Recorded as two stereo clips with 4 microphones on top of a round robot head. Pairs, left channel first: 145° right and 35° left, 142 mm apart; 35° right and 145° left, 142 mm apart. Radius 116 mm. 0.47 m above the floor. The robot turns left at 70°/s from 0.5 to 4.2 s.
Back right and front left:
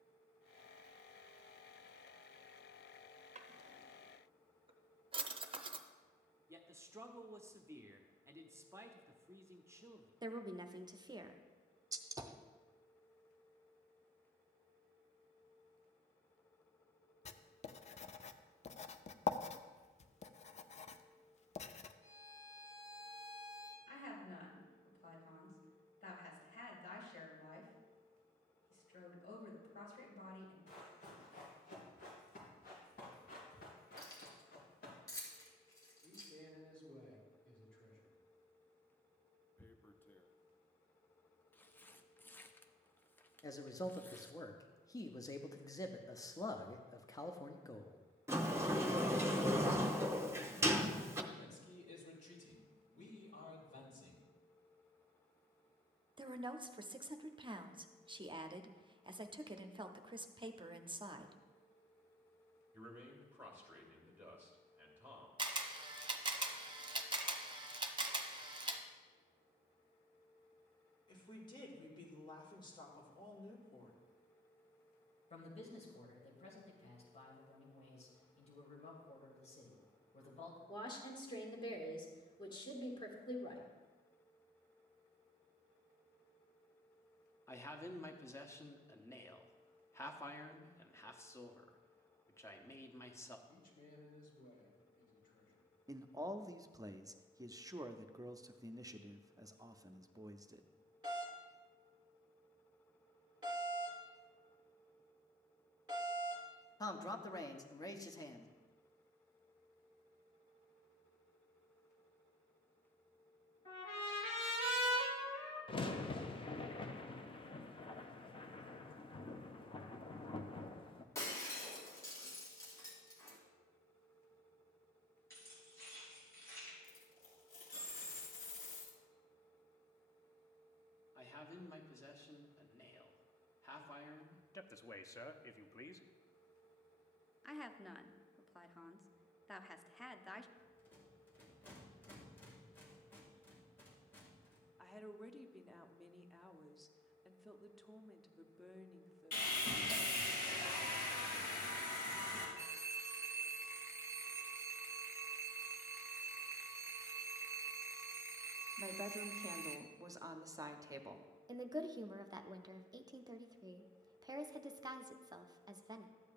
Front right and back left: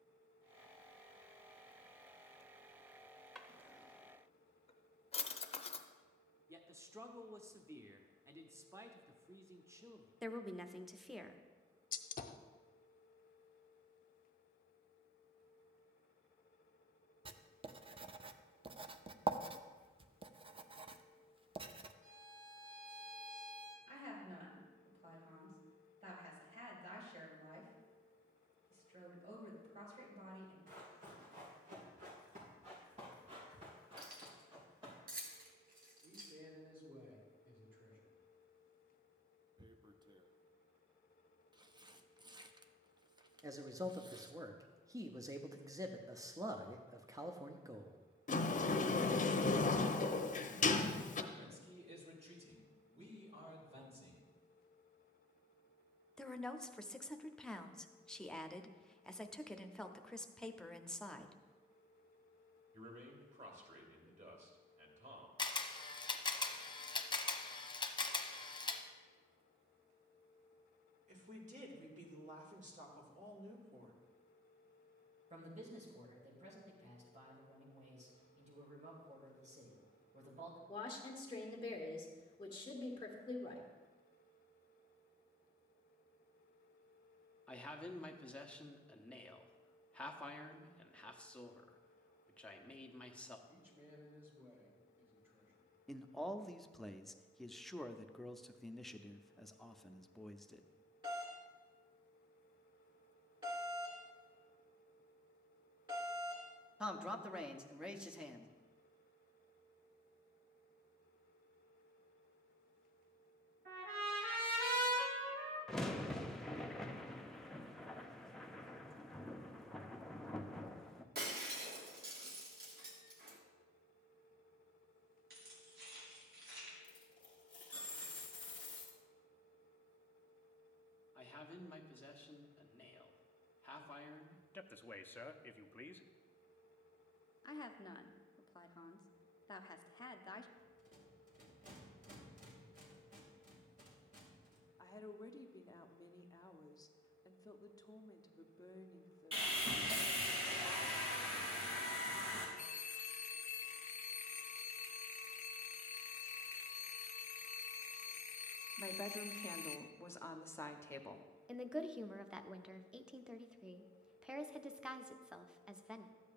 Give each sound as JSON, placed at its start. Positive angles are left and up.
{"t": 3.4, "sound": "a drawer", "azimuth_deg": 55, "distance_m": 0.7}
{"t": 6.5, "sound": "a man speaking", "azimuth_deg": 90, "distance_m": 1.0}
{"t": 10.2, "sound": "a woman speaking", "azimuth_deg": 55, "distance_m": 0.8}
{"t": 11.9, "sound": "a gunshot", "azimuth_deg": -30, "distance_m": 0.6}
{"t": 17.2, "sound": "writing", "azimuth_deg": -170, "distance_m": 0.5}
{"t": 22.0, "sound": "a violin", "azimuth_deg": 155, "distance_m": 2.5}
{"t": 23.9, "sound": "a woman speaking", "azimuth_deg": -175, "distance_m": 4.0}
{"t": 30.7, "sound": "running footsteps", "azimuth_deg": 175, "distance_m": 4.5}
{"t": 34.0, "sound": "keys jangling", "azimuth_deg": 150, "distance_m": 2.5}
{"t": 36.0, "sound": "a man speaking", "azimuth_deg": 135, "distance_m": 4.5}
{"t": 39.6, "sound": "tearing paper", "azimuth_deg": 155, "distance_m": 0.7}
{"t": 43.4, "sound": "a man speaking", "azimuth_deg": 180, "distance_m": 0.8}
{"t": 48.3, "sound": "a sliding door", "azimuth_deg": -30, "distance_m": 0.9}
{"t": 51.3, "sound": "a man speaking", "azimuth_deg": -175, "distance_m": 3.5}
{"t": 56.2, "sound": "a woman speaking", "azimuth_deg": 45, "distance_m": 0.8}
{"t": 62.7, "sound": "a man speaking", "azimuth_deg": 115, "distance_m": 2.5}
{"t": 65.4, "sound": "a camera shutter", "azimuth_deg": 0, "distance_m": 1.0}
{"t": 71.1, "sound": "a woman speaking", "azimuth_deg": 165, "distance_m": 2.5}
{"t": 75.3, "sound": "a man speaking", "azimuth_deg": 180, "distance_m": 2.5}
{"t": 80.7, "sound": "a woman speaking", "azimuth_deg": -100, "distance_m": 1.6}
{"t": 87.5, "sound": "a man speaking", "azimuth_deg": -105, "distance_m": 1.1}
{"t": 93.5, "sound": "a man speaking", "azimuth_deg": -140, "distance_m": 3.0}
{"t": 95.9, "sound": "a man speaking", "azimuth_deg": 50, "distance_m": 0.7}
{"t": 101.0, "sound": "a doorbell", "azimuth_deg": 95, "distance_m": 2.5}
{"t": 106.8, "sound": "a man speaking", "azimuth_deg": -140, "distance_m": 0.9}
{"t": 113.7, "sound": "a trumpet", "azimuth_deg": 160, "distance_m": 4.5}
{"t": 115.7, "sound": "a crack", "azimuth_deg": -120, "distance_m": 0.9}
{"t": 121.2, "sound": "breaking glass", "azimuth_deg": 145, "distance_m": 2.0}
{"t": 125.3, "sound": "keys jangling", "azimuth_deg": 145, "distance_m": 5.0}
{"t": 126.8, "sound": "a dropped coin", "azimuth_deg": -120, "distance_m": 1.5}
{"t": 131.2, "sound": "a man speaking", "azimuth_deg": -100, "distance_m": 1.4}
{"t": 134.5, "sound": "a man speaking", "azimuth_deg": -100, "distance_m": 0.7}
{"t": 137.4, "sound": "a woman speaking", "azimuth_deg": -50, "distance_m": 0.8}
{"t": 140.6, "sound": "a rattle", "azimuth_deg": 140, "distance_m": 2.5}
{"t": 144.8, "sound": "a woman speaking", "azimuth_deg": -50, "distance_m": 0.8}
{"t": 149.3, "sound": "sawing", "azimuth_deg": -165, "distance_m": 3.0}
{"t": 152.6, "sound": "a phone ringing", "azimuth_deg": -30, "distance_m": 0.7}
{"t": 158.8, "sound": "a woman speaking", "azimuth_deg": 10, "distance_m": 0.8}
{"t": 161.5, "sound": "a woman speaking", "azimuth_deg": 65, "distance_m": 0.8}